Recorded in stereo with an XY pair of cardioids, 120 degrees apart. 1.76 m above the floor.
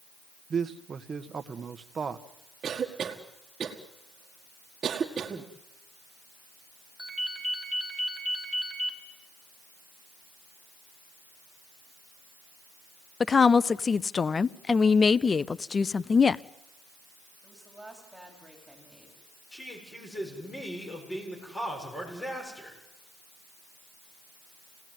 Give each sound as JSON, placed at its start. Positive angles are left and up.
{"t": 0.5, "sound": "a man speaking", "azimuth_deg": -35, "distance_m": 1.4}
{"t": 2.6, "sound": "a cough", "azimuth_deg": -35, "distance_m": 2.0}
{"t": 7.0, "sound": "a ringtone", "azimuth_deg": 10, "distance_m": 3.0}
{"t": 13.2, "sound": "a woman speaking", "azimuth_deg": 30, "distance_m": 0.6}
{"t": 17.4, "sound": "a woman speaking", "azimuth_deg": 5, "distance_m": 9.5}
{"t": 19.5, "sound": "a man speaking", "azimuth_deg": 20, "distance_m": 7.5}